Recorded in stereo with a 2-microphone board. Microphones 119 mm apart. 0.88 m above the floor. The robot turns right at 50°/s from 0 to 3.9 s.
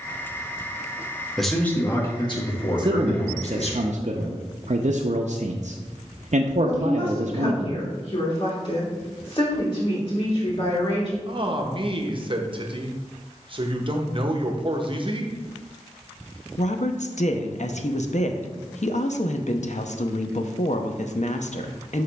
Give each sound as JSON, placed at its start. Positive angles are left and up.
{"t": 1.4, "sound": "a man speaking", "azimuth_deg": 0, "distance_m": 1.6}
{"t": 2.8, "sound": "a man speaking", "side_deg": -35, "distance_m": 0.6}
{"t": 6.7, "sound": "a woman speaking", "side_deg": 35, "distance_m": 3.0}
{"t": 11.3, "sound": "a man speaking", "side_deg": -40, "distance_m": 0.9}
{"t": 16.6, "sound": "a woman speaking", "side_deg": 70, "distance_m": 0.7}